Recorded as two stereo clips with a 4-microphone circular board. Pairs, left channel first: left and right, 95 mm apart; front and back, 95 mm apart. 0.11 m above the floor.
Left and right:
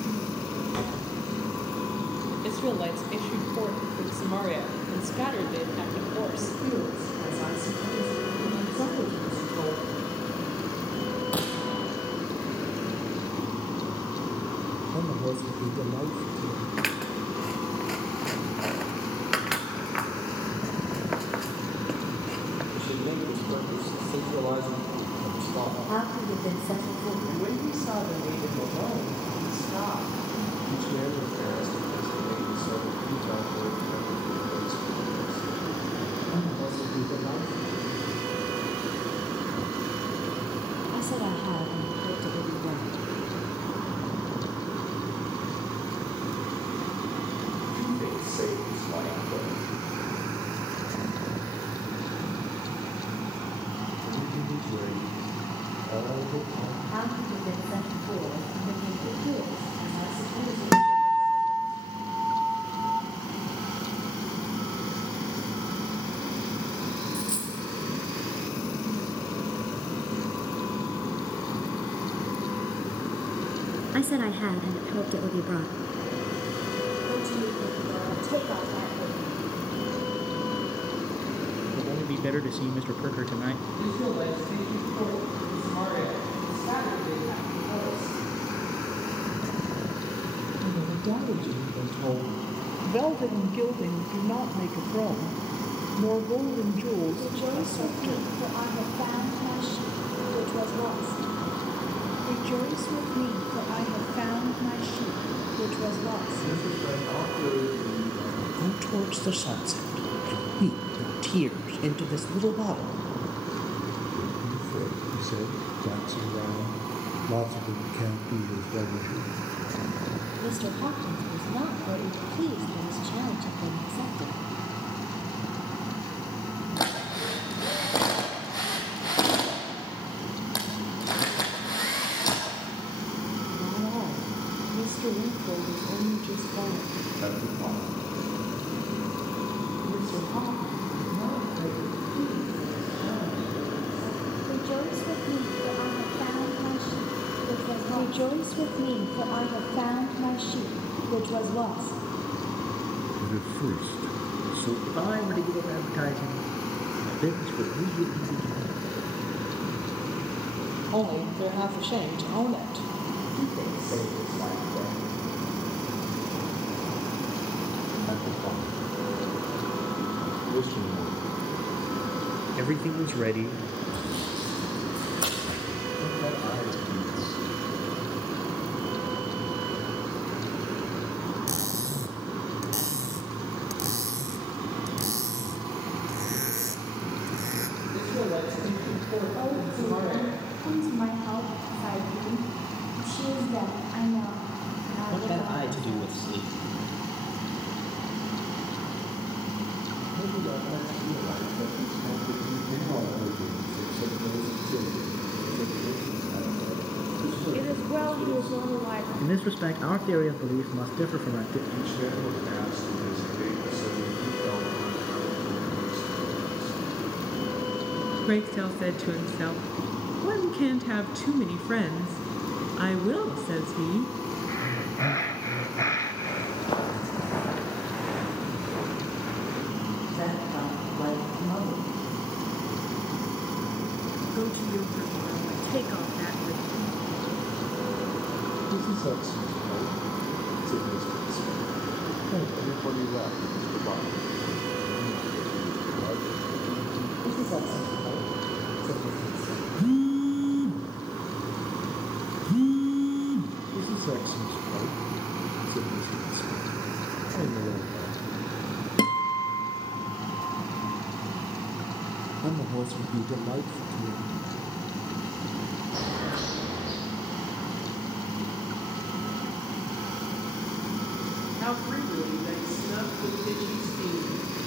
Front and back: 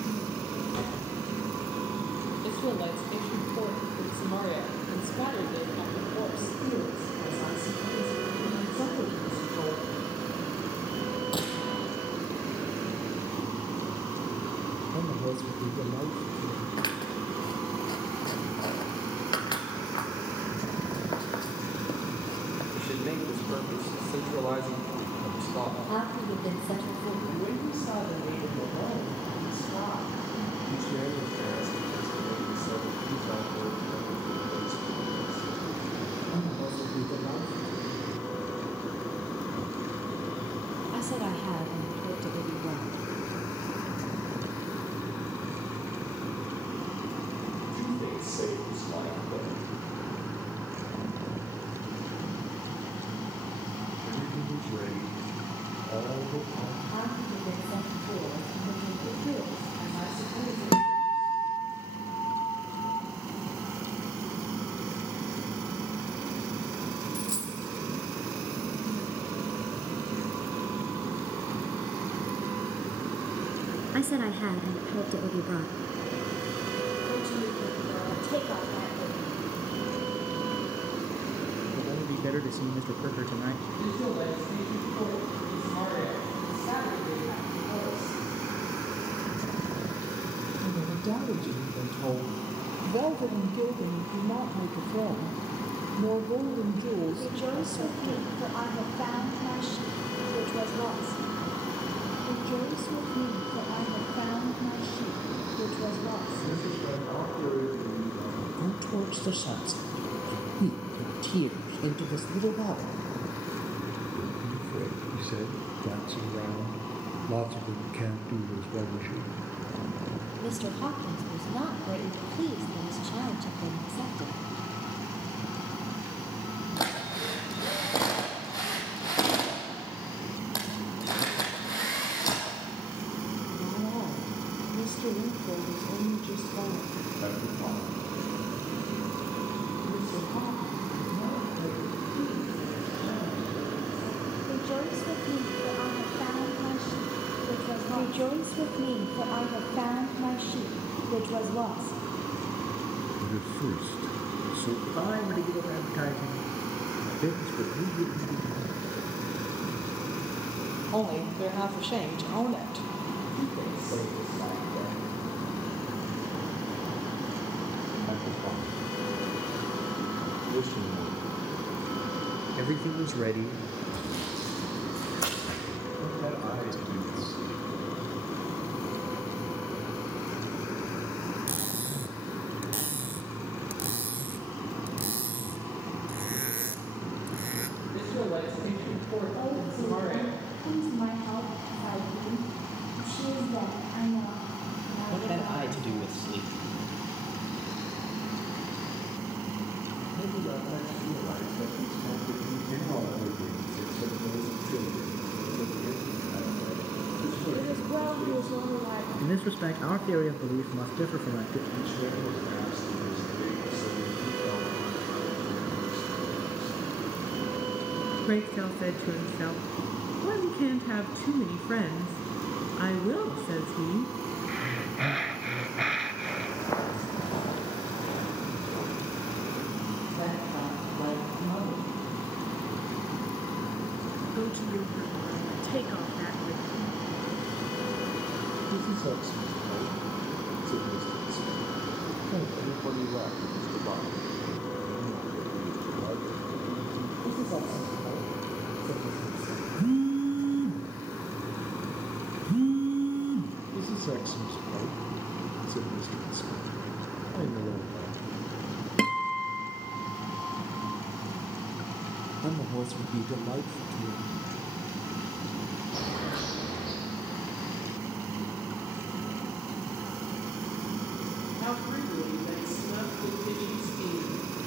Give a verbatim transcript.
The school lights issued forth from Samaria and scattered the attacking force. And the horse would be delightful to you. We should make this purpose centralizing from the spot. After he had been settled for when he saw the native alone, he stopped. Each man was asked if his name, so he found where he went to the place for the place. And the horse would be delightful. I said I had and hoped it would be right. Saves my uncle. Everything is ready. All the time. After the been sent forth, and the people good, and I suppose it. I said I had and hoped it would be brought. Take off that way. It would be better to see Mister Perker tonight. You still like to take you forward to Samaria. Saturday after the horse. I never doubted you, was told. Velvet and gilding do not make a throne, nor gold and jewels. Rejoice with me, for I have found my sheep, which was lost. Rejoice with me, for I have found my sheep, which was lost. This is when after go towards the sunset and weep with tears into this little bottle. Don't be afraid, he said, glancing around. Lots of them can't be as well as you. Mister Hopkins was not very pleased when his challenge had been accepted. Not all. Mister Wingfold was only just fine. That's the problem. Rejoice with me, for I have found my sheep, which was lost. Rejoice with me, for I have found my sheep, which was lost. But at first, so if I were to give up advertising, my business would immediately begin. Only they're half ashamed to own it. You can say this like that. That's the point. Listen. Everything was ready. Look at eyes, please. Israelites taken forth from Samaria. Come to my help, cried he. She is dead, I know. What had I to do with sleep? Maybe God lets you realize that these kinds of things in all other things, except those of children, it is well who is not alive. In this respect, our theory of belief must differ from our theory. Drakestail said to himself, "One can't have too many friends. I will," says he. Go to your room and take off that with you. This is not suitable, said Mister Smith. Oh, everybody laughed at Mister Barnes. This is not suitable, said Mister Smith. This is excellent, said Mister Smith. I know all that. And the horse would be delightful to him. How freely they snuff the kitchen steam.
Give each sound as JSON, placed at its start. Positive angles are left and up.
{"t": 0.7, "sound": "a thud", "azimuth_deg": 0, "distance_m": 8.5}
{"t": 2.3, "sound": "a woman speaking", "azimuth_deg": 5, "distance_m": 2.5}
{"t": 6.4, "sound": "a woman speaking", "azimuth_deg": -20, "distance_m": 7.5}
{"t": 8.4, "sound": "a woman speaking", "azimuth_deg": 50, "distance_m": 8.0}
{"t": 11.3, "sound": "a gunshot", "azimuth_deg": 15, "distance_m": 3.0}
{"t": 14.9, "sound": "a woman speaking", "azimuth_deg": -150, "distance_m": 3.0}
{"t": 16.8, "sound": "scissors", "azimuth_deg": -5, "distance_m": 1.4}
{"t": 22.7, "sound": "a man speaking", "azimuth_deg": -90, "distance_m": 7.0}
{"t": 25.9, "sound": "a woman speaking", "azimuth_deg": 30, "distance_m": 4.0}
{"t": 27.2, "sound": "a woman speaking", "azimuth_deg": -10, "distance_m": 5.5}
{"t": 30.7, "sound": "a man speaking", "azimuth_deg": 60, "distance_m": 5.5}
{"t": 36.3, "sound": "a woman speaking", "azimuth_deg": 35, "distance_m": 7.0}
{"t": 40.9, "sound": "a woman speaking", "azimuth_deg": -100, "distance_m": 3.5}
{"t": 47.7, "sound": "a man speaking", "azimuth_deg": -15, "distance_m": 9.5}
{"t": 54.0, "sound": "a man speaking", "azimuth_deg": -70, "distance_m": 5.0}
{"t": 56.9, "sound": "a woman speaking", "azimuth_deg": 15, "distance_m": 8.0}
{"t": 59.0, "sound": "a woman speaking", "azimuth_deg": -75, "distance_m": 5.5}
{"t": 60.7, "sound": "a guitar", "azimuth_deg": 0, "distance_m": 1.5}
{"t": 67.1, "sound": "a dropped coin", "azimuth_deg": 130, "distance_m": 2.5}
{"t": 73.9, "sound": "a woman speaking", "azimuth_deg": -140, "distance_m": 1.2}
{"t": 77.1, "sound": "a woman speaking", "azimuth_deg": -40, "distance_m": 4.0}
{"t": 81.8, "sound": "a man speaking", "azimuth_deg": -160, "distance_m": 1.3}
{"t": 83.6, "sound": "a woman speaking", "azimuth_deg": 45, "distance_m": 10.0}
{"t": 90.6, "sound": "a woman speaking", "azimuth_deg": -90, "distance_m": 5.0}
{"t": 92.8, "sound": "a woman speaking", "azimuth_deg": 165, "distance_m": 2.5}
{"t": 97.2, "sound": "a woman speaking", "azimuth_deg": -95, "distance_m": 3.5}
{"t": 102.3, "sound": "a woman speaking", "azimuth_deg": 5, "distance_m": 2.5}
{"t": 106.3, "sound": "a man speaking", "azimuth_deg": 0, "distance_m": 8.0}
{"t": 108.6, "sound": "a woman speaking", "azimuth_deg": -5, "distance_m": 2.0}
{"t": 114.2, "sound": "a man speaking", "azimuth_deg": -115, "distance_m": 2.0}
{"t": 120.4, "sound": "a woman speaking", "azimuth_deg": -90, "distance_m": 3.5}
{"t": 126.8, "sound": "a drill", "azimuth_deg": 45, "distance_m": 4.5}
{"t": 133.6, "sound": "a woman speaking", "azimuth_deg": -20, "distance_m": 3.0}
{"t": 137.2, "sound": "a man speaking", "azimuth_deg": -30, "distance_m": 10.0}
{"t": 139.9, "sound": "a woman speaking", "azimuth_deg": 10, "distance_m": 8.0}
{"t": 144.5, "sound": "a woman speaking", "azimuth_deg": 80, "distance_m": 4.5}
{"t": 148.0, "sound": "a woman speaking", "azimuth_deg": 110, "distance_m": 3.0}
{"t": 153.2, "sound": "a man speaking", "azimuth_deg": -135, "distance_m": 1.2}
{"t": 154.9, "sound": "a man speaking", "azimuth_deg": 25, "distance_m": 1.7}
{"t": 160.9, "sound": "a woman speaking", "azimuth_deg": -85, "distance_m": 3.0}
{"t": 163.3, "sound": "a man speaking", "azimuth_deg": 20, "distance_m": 6.0}
{"t": 168.1, "sound": "a man speaking", "azimuth_deg": 130, "distance_m": 4.0}
{"t": 172.6, "sound": "a man speaking", "azimuth_deg": -150, "distance_m": 1.7}
{"t": 173.9, "sound": "sawing", "azimuth_deg": -50, "distance_m": 6.0}
{"t": 176.0, "sound": "a man speaking", "azimuth_deg": 135, "distance_m": 5.0}
{"t": 181.5, "sound": "cutlery clinking", "azimuth_deg": -125, "distance_m": 0.9}
{"t": 187.8, "sound": "a woman speaking", "azimuth_deg": -50, "distance_m": 7.0}
{"t": 189.4, "sound": "a woman speaking", "azimuth_deg": 0, "distance_m": 7.0}
{"t": 195.1, "sound": "a man speaking", "azimuth_deg": 100, "distance_m": 3.5}
{"t": 200.0, "sound": "a man speaking", "azimuth_deg": -45, "distance_m": 5.0}
{"t": 202.7, "sound": "a man speaking", "azimuth_deg": -55, "distance_m": 7.0}
{"t": 207.5, "sound": "a woman speaking", "azimuth_deg": -160, "distance_m": 2.5}
{"t": 209.2, "sound": "a man speaking", "azimuth_deg": 40, "distance_m": 1.2}
{"t": 211.7, "sound": "a man speaking", "azimuth_deg": -5, "distance_m": 9.5}
{"t": 218.3, "sound": "a woman speaking", "azimuth_deg": -5, "distance_m": 1.2}
{"t": 224.5, "sound": "breathing", "azimuth_deg": 95, "distance_m": 1.4}
{"t": 226.3, "sound": "footsteps", "azimuth_deg": 85, "distance_m": 1.3}
{"t": 230.1, "sound": "a woman speaking", "azimuth_deg": 30, "distance_m": 8.5}
{"t": 234.3, "sound": "a woman speaking", "azimuth_deg": 50, "distance_m": 1.4}
{"t": 238.7, "sound": "a man speaking", "azimuth_deg": 145, "distance_m": 3.0}
{"t": 242.6, "sound": "a man speaking", "azimuth_deg": 130, "distance_m": 3.0}
{"t": 247.2, "sound": "a man speaking", "azimuth_deg": 30, "distance_m": 3.5}
{"t": 249.8, "sound": "a phone buzzing", "azimuth_deg": -170, "distance_m": 1.4}
{"t": 253.7, "sound": "a man speaking", "azimuth_deg": -50, "distance_m": 1.8}
{"t": 259.0, "sound": "a guitar", "azimuth_deg": 75, "distance_m": 1.0}
{"t": 262.4, "sound": "a woman speaking", "azimuth_deg": -95, "distance_m": 2.5}
{"t": 265.9, "sound": "a bird", "azimuth_deg": -30, "distance_m": 6.5}
{"t": 271.6, "sound": "a woman speaking", "azimuth_deg": 10, "distance_m": 7.0}